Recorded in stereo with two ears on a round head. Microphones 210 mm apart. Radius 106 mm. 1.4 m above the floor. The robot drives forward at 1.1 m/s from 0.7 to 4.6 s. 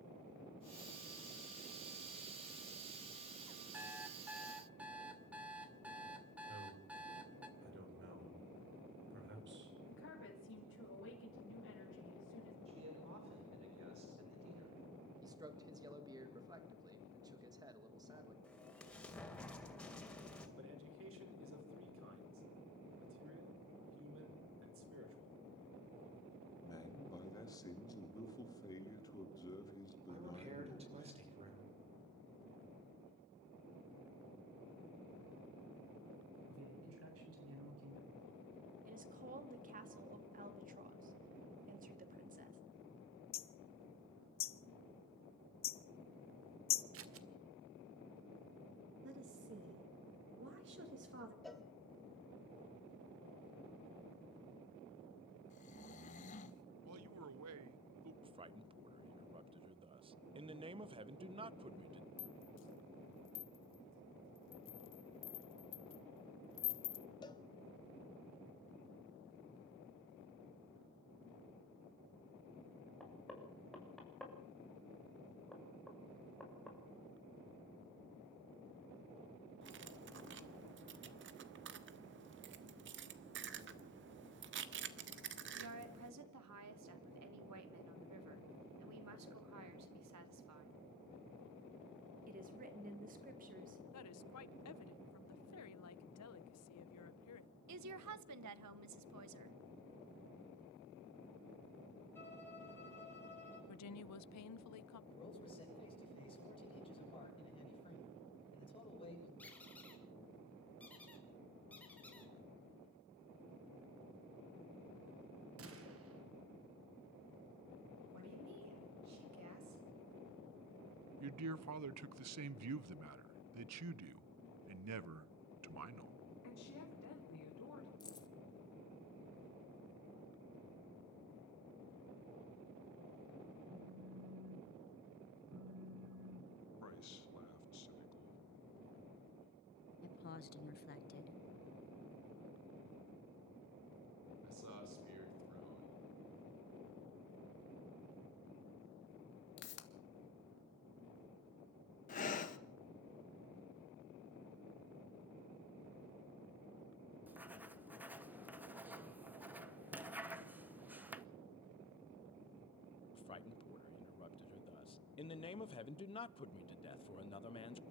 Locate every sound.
3.7 s an alarm clock: 10° right (ahead or behind), 1.5 m; by 7.5 s 5° right (ahead or behind), 2.5 m
6.5 s a man speaking: 50° right (ahead or behind), 6.5 m
9.9 s a woman speaking: 55° left (ahead or behind), 6 m
12.7 s a man speaking: 60° right (ahead or behind), 5.5 m
15.2 s a man speaking: 15° right (ahead or behind), 1.8 m
18.4 s an explosion: 5° left (ahead or behind), 2.5 m
20.6 s a man speaking: 55° right (ahead or behind), 5 m
26.6 s a man speaking: 15° left (ahead or behind), 2.5 m
30.1 s a man speaking: 30° right (ahead or behind), 6.5 m
36.5 s a man speaking: 70° right (ahead or behind), 9 m
38.9 s a woman speaking: 35° right (ahead or behind), 2.5 m
43.3 s hammering: 40° left (ahead or behind), 0.8 m
46.9 s scissors: 60° right (ahead or behind), 1.7 m
49.0 s a woman speaking: 50° right (ahead or behind), 2.5 m
51.4 s a cowbell: centre (ahead or behind), 2 m
55.5 s snoring: 30° left (ahead or behind), 1.1 m
56.8 s a man speaking: 75° right (ahead or behind), 0.9 m
58.2 s a man speaking: 25° right (ahead or behind), 0.8 m
62.2 s a rattle: 50° left (ahead or behind), 0.9 m
67.2 s a cowbell: 20° left (ahead or behind), 1.4 m
73.0 s knocking: 5° left (ahead or behind), 6 m
79.6 s cutlery clinking: 55° right (ahead or behind), 1.6 m
85.5 s a woman speaking: 85° right, 3 m
92.3 s a woman speaking: 40° right (ahead or behind), 2 m
93.9 s a woman speaking: 70° left (ahead or behind), 1.0 m
97.7 s a woman speaking: 85° right, 1.2 m
102.2 s a violin: 10° left (ahead or behind), 9.5 m
103.7 s a woman speaking: 70° left (ahead or behind), 0.7 m
105.1 s a man speaking: 25° left (ahead or behind), 9.5 m
109.4 s a squeak: 5° left (ahead or behind), 4 m
115.6 s a gunshot: 65° right (ahead or behind), 4.5 m
118.1 s a woman speaking: 90° right, 9 m
121.2 s a man speaking: 70° right (ahead or behind), 0.7 m
126.4 s a woman speaking: 70° left (ahead or behind), 3 m
128.0 s keys jangling: 20° left (ahead or behind), 1.4 m
133.7 s a phone buzzing: 65° right (ahead or behind), 2 m
136.8 s a man speaking: 75° left (ahead or behind), 1.7 m
140.0 s a woman speaking: 40° left (ahead or behind), 0.8 m
144.4 s a man speaking: 85° right, 4 m
149.6 s a pop: 50° left (ahead or behind), 2 m
152.1 s breathing: 35° left (ahead or behind), 1.3 m
157.3 s writing: 5° right (ahead or behind), 0.8 m
163.2 s a man speaking: 25° left (ahead or behind), 0.7 m